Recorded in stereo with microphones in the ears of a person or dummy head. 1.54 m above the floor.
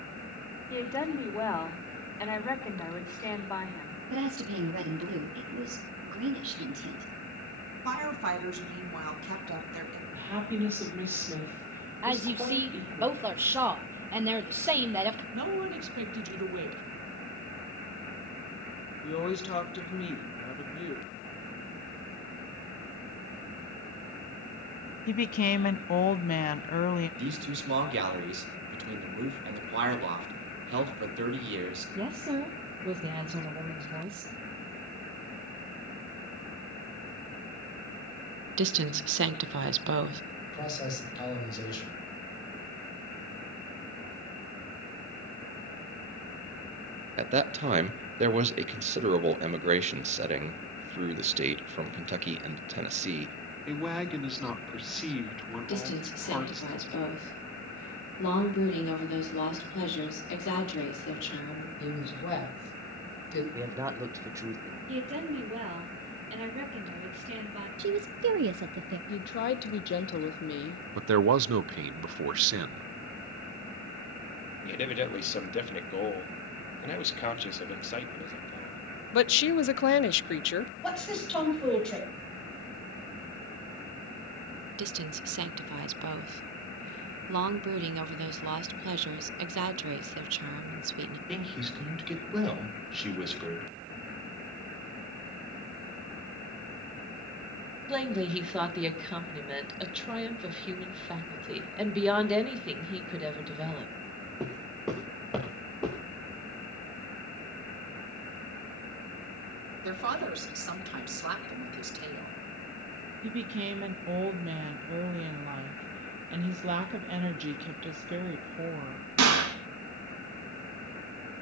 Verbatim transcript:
He had done me well, and I reckoned I would stand by him. But as to being red and blue, it was greenish in tint. Firefighters, meanwhile, kept up their... The happiness of Miss Smith. As you see, equal. Both are shot, and they're the same that have... No one expected you to wait. You always talked of me, not of you. He became an old man early. These two small galleries, between the roof and the choir loft, held for thirty years. Yes, sir, was the answer in a woman's voice. Distance sanctifies both. Process of colonization. At that time, there was a considerable emigration setting through the state from Kentucky and Tennessee. A wagon is not perceived when distance sanctifies both. Long brooding over those lost pleasures exaggerates their charm. He was wet. He had not looked for truth. He had done me well, and I reckoned I would stand by. She was furious at the thing. He tried to be gentle with me. But there was no pain before sin. He had evidently some definite goal, and I was conscious of excitement as I followed. But she was a clannish creature. What's this tomfool trick? Distance sanctifies both. Long brooding over those lost pleasures exaggerates their charm and sweetness. I think he's going to get well, she whispered. Plainly, he thought the accompaniment a triumph of human faculty, and beyond anything he could ever develop. Their fathers sometimes slapped them with his tail. He became an old man early in life, and his lack of energy kept us very poor.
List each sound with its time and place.
0.7 s a woman speaking: 20° left (ahead or behind), 3 m
4.1 s a woman speaking: 75° right (ahead or behind), 2.5 m
7.8 s a woman speaking: 70° right (ahead or behind), 3 m
10.1 s a woman speaking: 15° right (ahead or behind), 5.5 m
12.0 s a woman speaking: 15° right (ahead or behind), 1.4 m
15.3 s a man speaking: 85° right, 2.5 m
19.0 s a woman speaking: 30° left (ahead or behind), 1.8 m
25.1 s a woman speaking: 40° left (ahead or behind), 0.7 m
27.2 s a man speaking: 60° right (ahead or behind), 4 m
31.9 s a woman speaking: 20° right (ahead or behind), 1.5 m
38.6 s a woman speaking: 65° right (ahead or behind), 1.1 m
40.5 s a man speaking: 20° left (ahead or behind), 10 m
47.2 s a man speaking: 40° right (ahead or behind), 0.9 m
53.7 s a man speaking: centre (ahead or behind), 2.5 m
55.7 s a woman speaking: 70° left (ahead or behind), 4.5 m
61.8 s a woman speaking: 55° left (ahead or behind), 9.5 m
63.5 s a man speaking: 20° right (ahead or behind), 1.7 m
64.9 s a woman speaking: 35° right (ahead or behind), 4 m
67.8 s a woman speaking: 45° right (ahead or behind), 0.5 m
69.1 s a woman speaking: 50° left (ahead or behind), 0.8 m
71.0 s a man speaking: 65° right (ahead or behind), 0.6 m
74.7 s a man speaking: 40° left (ahead or behind), 2.5 m
79.1 s a woman speaking: 60° left (ahead or behind), 0.6 m
80.8 s a woman speaking: 5° left (ahead or behind), 9.5 m
84.8 s a woman speaking: 80° right, 0.7 m
91.3 s a man speaking: 5° right (ahead or behind), 4.5 m
97.9 s a woman speaking: 10° right (ahead or behind), 2.5 m
104.4 s footsteps: 5° right (ahead or behind), 6.5 m; by 106.0 s 5° left (ahead or behind), 6.5 m
109.8 s a woman speaking: 85° right, 3.5 m
113.2 s a woman speaking: 40° right (ahead or behind), 1.0 m
119.2 s a gunshot: 75° right (ahead or behind), 3.5 m